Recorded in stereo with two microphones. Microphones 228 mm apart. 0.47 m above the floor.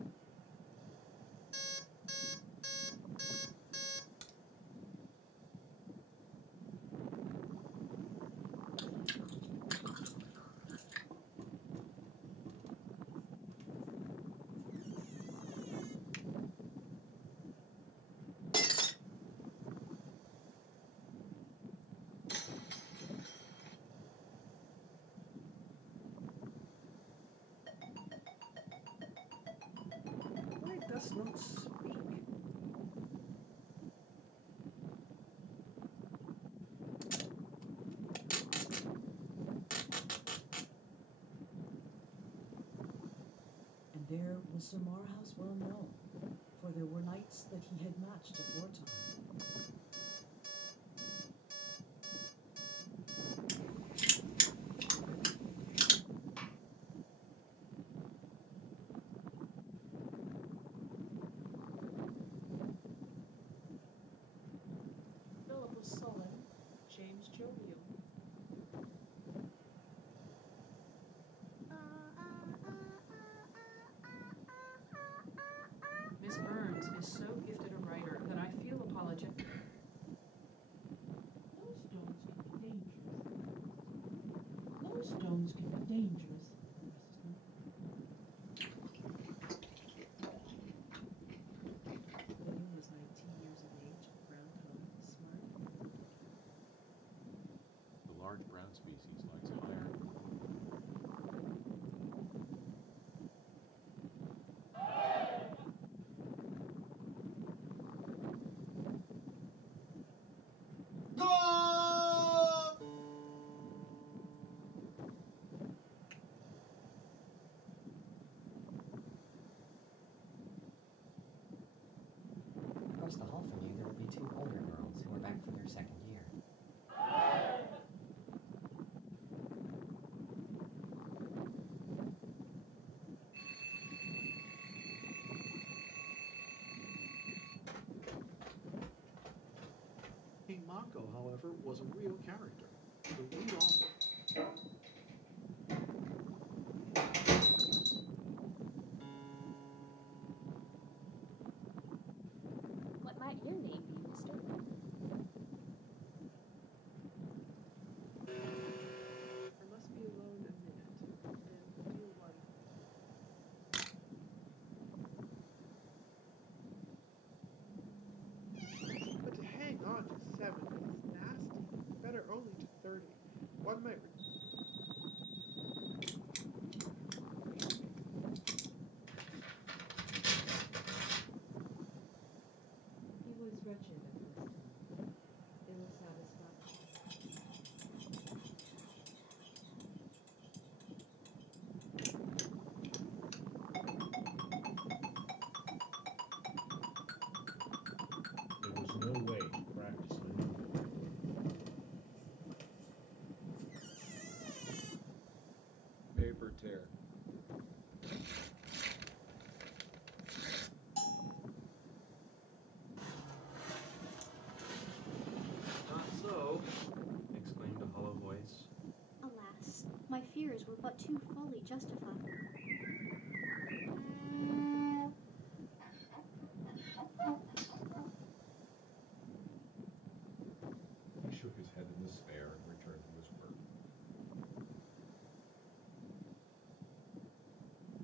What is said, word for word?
Does not speak. And there was Sir Marhaus well known, for there were knights that he had matched aforetime. Sullen, James Jovial. Miss Burns is so gifted a writer that I feel apologetic. Those stones can be dangerous. Those stones can be dangerous, Missus Lee. William was nineteen years of age, brown color, smart and good-looking. The large brown species likes higher and lower water. Across the hall from you, there will be two older girls who are back for their second year. King Mako, however, was a real character. The lead author. What might your name be, mister? I must be alone a minute. And, dear one, but to hang on to seventy is nasty. Better only to thirty. One might... Re he was wretched at this time, ill-satisfied. There was no way to practice my new boy. Paper tear. Not so, exclaimed a hollow voice. Alas, my fears were but too fully justified. He shook his head in despair and returned to his work.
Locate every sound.
1.5 s an alarm clock: 85° left, 2.5 m
4.2 s a crack: 30° left (ahead or behind), 1.4 m
8.8 s chewing: 65° left (ahead or behind), 2 m
11.1 s knocking: 30° right (ahead or behind), 1.1 m
16.1 s a finger snap: 60° left (ahead or behind), 1.0 m
18.5 s breaking glass: 20° left (ahead or behind), 1.0 m
22.3 s keys jangling: 50° left (ahead or behind), 1.0 m
27.7 s a ringtone: 55° left (ahead or behind), 3 m
30.6 s a woman speaking: 5° left (ahead or behind), 1.4 m
37.0 s tape being pulled: 40° left (ahead or behind), 1.0 m
43.9 s a woman speaking: 25° left (ahead or behind), 1.1 m
48.3 s an alarm clock: 35° left (ahead or behind), 5 m
53.5 s crushing: 40° left (ahead or behind), 2.5 m
56.4 s a gunshot: 5° left (ahead or behind), 0.9 m
65.5 s a woman speaking: 65° left (ahead or behind), 2.5 m
71.7 s singing: 5° right (ahead or behind), 1.1 m
76.2 s a woman speaking: 70° left (ahead or behind), 3 m
79.4 s whispering: 45° right (ahead or behind), 0.9 m
81.5 s a woman speaking: 20° left (ahead or behind), 4 m
84.8 s a woman speaking: 20° left (ahead or behind), 7 m
88.6 s chewing: 20° left (ahead or behind), 4 m
92.4 s a woman speaking: 50° left (ahead or behind), 2.5 m
98.1 s a man speaking: 20° left (ahead or behind), 0.7 m
104.7 s a shout: 20° left (ahead or behind), 4 m
111.2 s a shout: 20° left (ahead or behind), 3 m
112.8 s a guitar: 15° left (ahead or behind), 5.5 m
116.1 s a finger snap: 20° left (ahead or behind), 6 m
123.0 s a man speaking: 20° left (ahead or behind), 1.9 m
126.9 s a shout: 60° left (ahead or behind), 3.5 m
133.3 s a phone ringing: 55° left (ahead or behind), 1.6 m
137.7 s running footsteps: 50° left (ahead or behind), 1.2 m; by 140.4 s 30° left (ahead or behind), 5 m
140.5 s a man speaking: 5° right (ahead or behind), 1.4 m
143.0 s a bell: 30° left (ahead or behind), 3 m
149.0 s a guitar: 60° left (ahead or behind), 3 m
153.0 s a woman speaking: 15° left (ahead or behind), 0.7 m
158.3 s a blender: 40° left (ahead or behind), 0.8 m
159.6 s a woman speaking: 5° right (ahead or behind), 1.5 m
163.7 s a camera shutter: centre (ahead or behind), 1.2 m
167.6 s a squeak: 30° left (ahead or behind), 0.9 m
169.2 s a woman speaking: 35° right (ahead or behind), 0.9 m
174.2 s an alarm: 40° left (ahead or behind), 5 m
176.0 s crushing: 5° right (ahead or behind), 1.7 m
179.1 s tearing paper: 55° left (ahead or behind), 1.6 m
183.2 s a woman speaking: 30° left (ahead or behind), 1.2 m
186.6 s cutlery clinking: 75° left (ahead or behind), 3 m
192.0 s crushing: 30° left (ahead or behind), 1.1 m
193.7 s a ringtone: 45° left (ahead or behind), 5 m
198.6 s a man speaking: 30° left (ahead or behind), 1.6 m
200.1 s knocking: 35° left (ahead or behind), 0.9 m
206.2 s tearing paper: 50° right (ahead or behind), 0.6 m
211.0 s a bell: 25° left (ahead or behind), 6 m
213.0 s footsteps: 70° left (ahead or behind), 1.8 m; by 216.8 s 55° left (ahead or behind), 3.5 m
215.8 s a man speaking: 65° left (ahead or behind), 3.5 m
219.2 s a woman speaking: 25° left (ahead or behind), 0.8 m
222.3 s a bird: 50° left (ahead or behind), 3 m
223.9 s a shout: 35° left (ahead or behind), 4 m
227.6 s a dropped coin: 20° left (ahead or behind), 2 m
231.2 s a man speaking: 55° left (ahead or behind), 2 m